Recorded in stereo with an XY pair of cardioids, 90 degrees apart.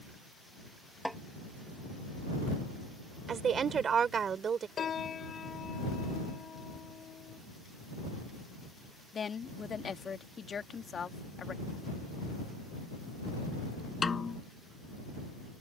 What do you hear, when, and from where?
1.1 s a snare drum: 5° right
3.3 s a woman speaking: 55° right
4.8 s a piano: 55° left
9.1 s a woman speaking: 45° left
14.0 s a snare drum: 35° left